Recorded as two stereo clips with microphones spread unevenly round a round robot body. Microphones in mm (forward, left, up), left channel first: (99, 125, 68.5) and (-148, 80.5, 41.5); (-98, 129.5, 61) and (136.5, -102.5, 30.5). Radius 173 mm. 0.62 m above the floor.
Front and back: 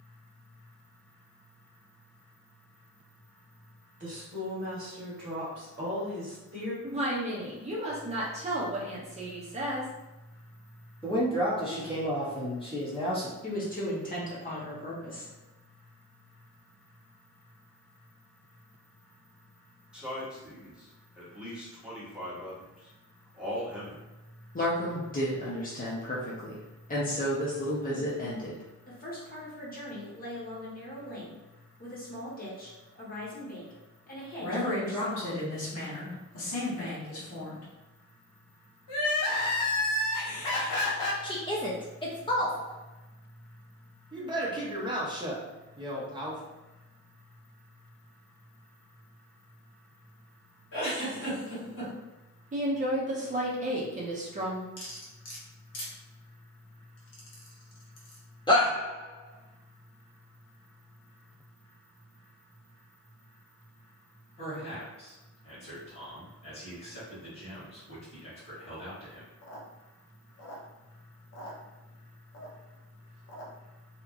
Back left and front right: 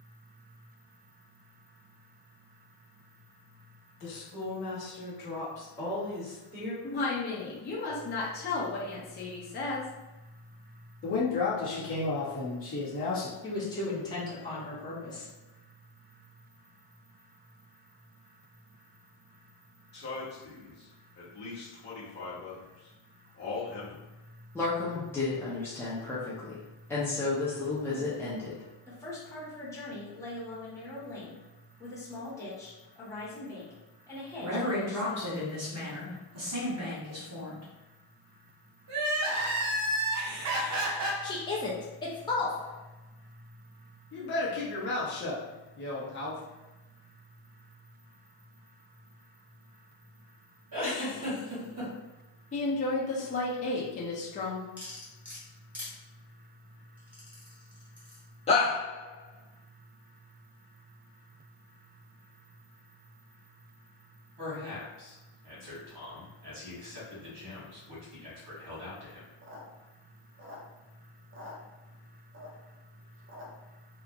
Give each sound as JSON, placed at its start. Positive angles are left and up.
{"t": 4.0, "sound": "a woman speaking", "azimuth_deg": 145, "distance_m": 1.2}
{"t": 6.8, "sound": "a woman speaking", "azimuth_deg": 175, "distance_m": 0.6}
{"t": 11.0, "sound": "a man speaking", "azimuth_deg": 75, "distance_m": 1.4}
{"t": 13.4, "sound": "a woman speaking", "azimuth_deg": 55, "distance_m": 1.2}
{"t": 19.9, "sound": "a man speaking", "azimuth_deg": 125, "distance_m": 1.2}
{"t": 24.6, "sound": "a woman speaking", "azimuth_deg": 50, "distance_m": 0.7}
{"t": 28.9, "sound": "a woman speaking", "azimuth_deg": 55, "distance_m": 1.2}
{"t": 34.4, "sound": "a man speaking", "azimuth_deg": -15, "distance_m": 1.3}
{"t": 38.9, "sound": "crying", "azimuth_deg": 0, "distance_m": 0.6}
{"t": 41.2, "sound": "a woman speaking", "azimuth_deg": 65, "distance_m": 0.5}
{"t": 44.1, "sound": "a man speaking", "azimuth_deg": 155, "distance_m": 0.7}
{"t": 50.7, "sound": "a giggle", "azimuth_deg": -20, "distance_m": 1.7}
{"t": 52.5, "sound": "a woman speaking", "azimuth_deg": -165, "distance_m": 0.6}
{"t": 54.8, "sound": "cutlery clinking", "azimuth_deg": 40, "distance_m": 1.1}
{"t": 58.5, "sound": "a shout", "azimuth_deg": 75, "distance_m": 1.2}
{"t": 64.4, "sound": "a man speaking", "azimuth_deg": -35, "distance_m": 1.5}
{"t": 69.4, "sound": "a squeak", "azimuth_deg": 0, "distance_m": 0.6}